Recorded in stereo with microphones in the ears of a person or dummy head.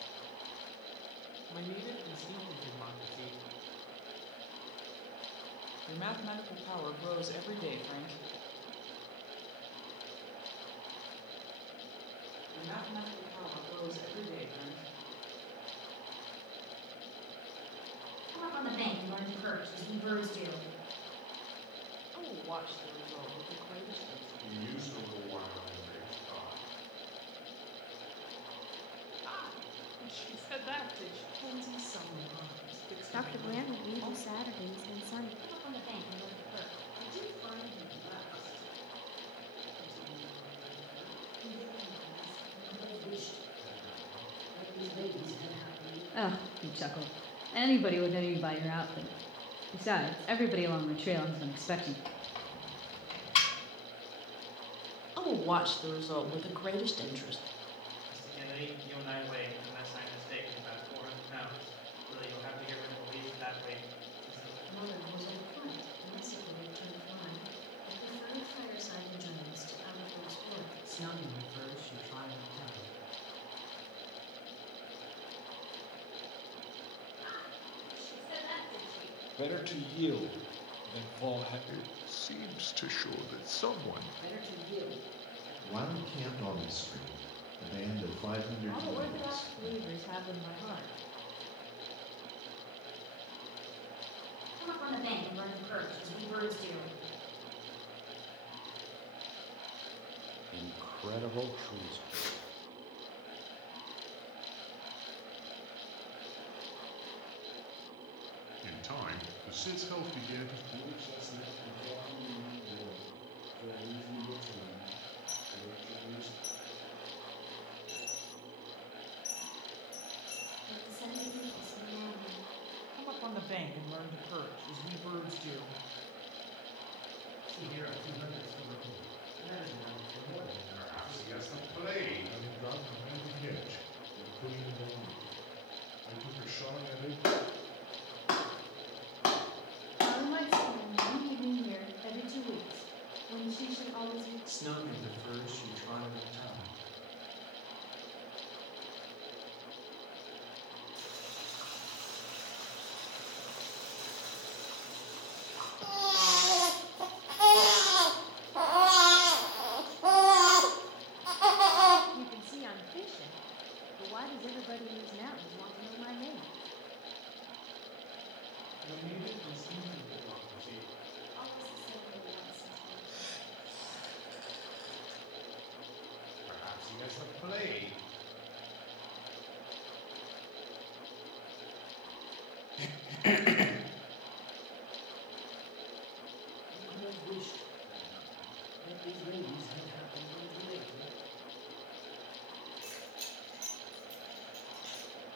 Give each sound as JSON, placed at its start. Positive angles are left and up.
{"t": 1.5, "sound": "a man speaking", "side_deg": 15, "distance_m": 1.1}
{"t": 5.9, "sound": "a woman speaking", "side_deg": 35, "distance_m": 1.0}
{"t": 12.5, "sound": "a woman speaking", "side_deg": -20, "distance_m": 4.5}
{"t": 18.3, "sound": "a woman speaking", "side_deg": -85, "distance_m": 4.0}
{"t": 22.1, "sound": "a woman speaking", "side_deg": -15, "distance_m": 1.3}
{"t": 24.4, "sound": "a man speaking", "side_deg": -15, "distance_m": 5.0}
{"t": 29.2, "sound": "a woman speaking", "side_deg": 0, "distance_m": 1.4}
{"t": 31.4, "sound": "a woman speaking", "side_deg": -35, "distance_m": 1.1}
{"t": 33.1, "sound": "a woman speaking", "side_deg": 40, "distance_m": 0.6}
{"t": 35.4, "sound": "a woman speaking", "side_deg": -40, "distance_m": 1.0}
{"t": 36.9, "sound": "a woman speaking", "side_deg": -85, "distance_m": 4.5}
{"t": 42.5, "sound": "a man speaking", "side_deg": 55, "distance_m": 4.0}
{"t": 46.1, "sound": "a woman speaking", "side_deg": 5, "distance_m": 0.6}
{"t": 52.0, "sound": "a squeak", "side_deg": 30, "distance_m": 1.4}
{"t": 55.2, "sound": "a woman speaking", "side_deg": 0, "distance_m": 1.1}
{"t": 58.1, "sound": "a man speaking", "side_deg": -10, "distance_m": 4.5}
{"t": 64.7, "sound": "a woman speaking", "side_deg": 80, "distance_m": 1.9}
{"t": 70.8, "sound": "a man speaking", "side_deg": -10, "distance_m": 5.0}
{"t": 77.2, "sound": "a woman speaking", "side_deg": 25, "distance_m": 1.9}
{"t": 79.4, "sound": "a man speaking", "side_deg": 30, "distance_m": 1.0}
{"t": 81.7, "sound": "a man speaking", "side_deg": 65, "distance_m": 0.5}
{"t": 84.2, "sound": "a man speaking", "side_deg": -70, "distance_m": 1.6}
{"t": 85.6, "sound": "a man speaking", "side_deg": -10, "distance_m": 1.3}
{"t": 88.7, "sound": "a woman speaking", "side_deg": 10, "distance_m": 1.0}
{"t": 94.6, "sound": "a woman speaking", "side_deg": -80, "distance_m": 4.0}
{"t": 100.5, "sound": "a man speaking", "side_deg": -25, "distance_m": 0.6}
{"t": 102.1, "sound": "tearing paper", "side_deg": 55, "distance_m": 0.9}
{"t": 108.6, "sound": "a man speaking", "side_deg": -70, "distance_m": 1.1}
{"t": 110.7, "sound": "a man speaking", "side_deg": -40, "distance_m": 3.0}
{"t": 115.3, "sound": "a dropped coin", "side_deg": 25, "distance_m": 2.0}
{"t": 120.7, "sound": "a woman speaking", "side_deg": 45, "distance_m": 3.0}
{"t": 123.0, "sound": "a woman speaking", "side_deg": -35, "distance_m": 0.9}
{"t": 127.5, "sound": "a man speaking", "side_deg": -90, "distance_m": 5.0}
{"t": 130.8, "sound": "a man speaking", "side_deg": -5, "distance_m": 4.0}
{"t": 132.3, "sound": "a man speaking", "side_deg": 40, "distance_m": 1.7}
{"t": 137.2, "sound": "a clap", "side_deg": 40, "distance_m": 1.7}
{"t": 140.0, "sound": "a woman speaking", "side_deg": 20, "distance_m": 1.4}
{"t": 144.5, "sound": "a man speaking", "side_deg": -80, "distance_m": 2.0}
{"t": 150.9, "sound": "boiling", "side_deg": -55, "distance_m": 2.5}
{"t": 155.8, "sound": "a baby crying", "side_deg": -15, "distance_m": 0.8}
{"t": 162.1, "sound": "a woman speaking", "side_deg": 5, "distance_m": 0.6}
{"t": 168.8, "sound": "a man speaking", "side_deg": -40, "distance_m": 2.0}
{"t": 171.3, "sound": "a woman speaking", "side_deg": 50, "distance_m": 2.5}
{"t": 173.1, "sound": "a squeak", "side_deg": -80, "distance_m": 2.5}
{"t": 176.5, "sound": "a man speaking", "side_deg": 20, "distance_m": 1.4}
{"t": 182.8, "sound": "throat clearing", "side_deg": 25, "distance_m": 0.8}
{"t": 186.7, "sound": "a man speaking", "side_deg": 50, "distance_m": 0.9}
{"t": 192.8, "sound": "keys jangling", "side_deg": -75, "distance_m": 2.5}